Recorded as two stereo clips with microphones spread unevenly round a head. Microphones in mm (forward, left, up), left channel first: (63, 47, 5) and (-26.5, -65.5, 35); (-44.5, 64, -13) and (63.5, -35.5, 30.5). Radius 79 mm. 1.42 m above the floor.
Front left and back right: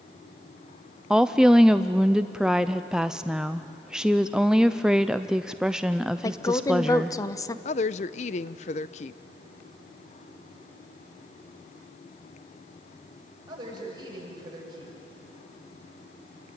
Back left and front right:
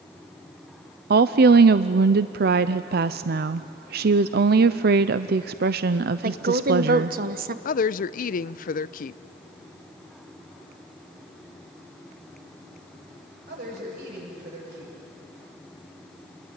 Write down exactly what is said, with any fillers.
All feeling of wounded pride had passed now. She was only afraid of the expression of his Like golden displeasure. boats on a sun. Others are eating for their keep. Others are eating for their keep.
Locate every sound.
1.1 s a woman speaking: 35° right, 0.5 m
6.2 s a woman speaking: 15° right, 1.1 m
7.7 s a woman speaking: 100° left, 0.5 m
13.5 s a woman speaking: 70° right, 8 m